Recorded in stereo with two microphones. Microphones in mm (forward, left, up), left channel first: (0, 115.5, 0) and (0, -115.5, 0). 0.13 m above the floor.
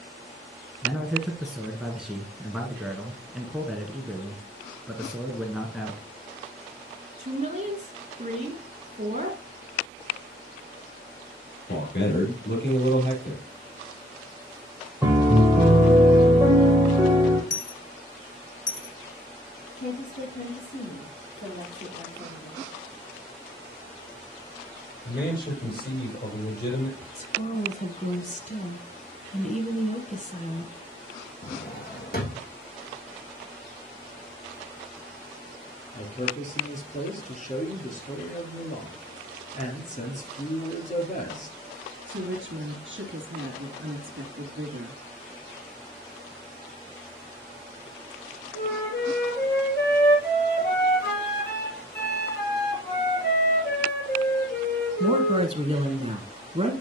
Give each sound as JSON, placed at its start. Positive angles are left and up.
{"t": 0.8, "sound": "a man speaking", "side_deg": 0, "distance_m": 1.5}
{"t": 7.2, "sound": "a woman speaking", "side_deg": -35, "distance_m": 1.4}
{"t": 11.7, "sound": "a man speaking", "side_deg": 50, "distance_m": 3.5}
{"t": 15.0, "sound": "a piano", "side_deg": -10, "distance_m": 2.5}
{"t": 17.5, "sound": "a dropped coin", "side_deg": 50, "distance_m": 1.3}
{"t": 19.7, "sound": "a woman speaking", "side_deg": 55, "distance_m": 4.5}
{"t": 25.1, "sound": "a man speaking", "side_deg": 45, "distance_m": 5.0}
{"t": 27.1, "sound": "a woman speaking", "side_deg": 35, "distance_m": 1.3}
{"t": 31.4, "sound": "a drawer", "side_deg": 40, "distance_m": 1.7}
{"t": 35.9, "sound": "a man speaking", "side_deg": 30, "distance_m": 3.0}
{"t": 42.1, "sound": "a woman speaking", "side_deg": -55, "distance_m": 2.5}
{"t": 48.5, "sound": "a flute", "side_deg": 50, "distance_m": 3.5}
{"t": 55.0, "sound": "a woman speaking", "side_deg": -25, "distance_m": 1.2}